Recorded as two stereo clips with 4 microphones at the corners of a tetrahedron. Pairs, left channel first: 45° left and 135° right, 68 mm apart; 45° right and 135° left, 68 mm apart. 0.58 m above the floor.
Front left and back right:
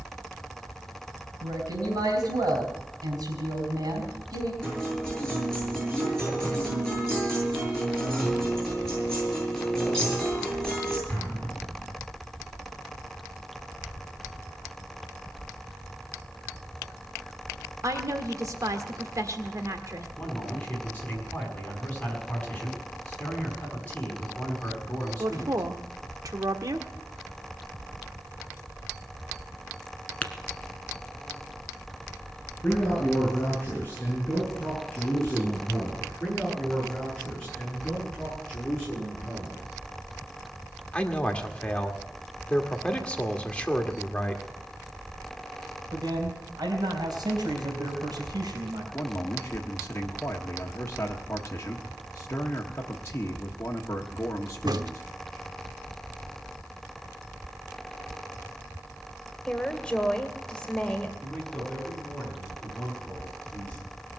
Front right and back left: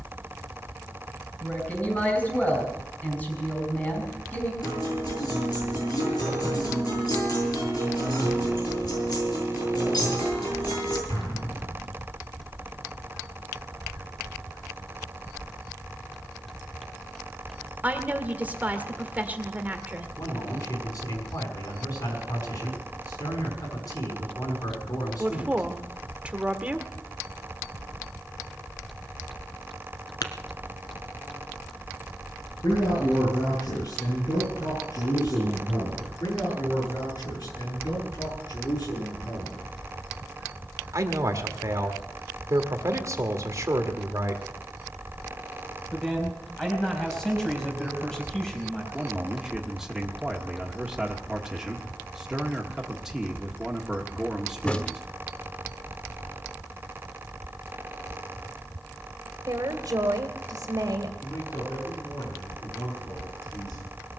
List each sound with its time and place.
1.4 s a woman speaking: 110° right, 5 m
4.6 s a guitar: 35° right, 9 m
11.1 s an explosion: 25° right, 6.5 m
17.8 s a woman speaking: 160° right, 1.7 m
20.2 s a man speaking: 25° right, 5.5 m
25.2 s a woman speaking: 155° right, 1.3 m
30.2 s tapping: 25° right, 1.3 m
32.6 s a man speaking: 15° right, 9 m
36.2 s a man speaking: 35° right, 10 m
40.9 s a man speaking: 115° left, 1.7 m
45.9 s a man speaking: 125° right, 4.5 m
48.9 s a man speaking: 55° left, 1.3 m
54.6 s a crack: 115° right, 0.6 m
59.5 s a woman speaking: 120° left, 2 m
61.2 s a man speaking: 25° right, 6.5 m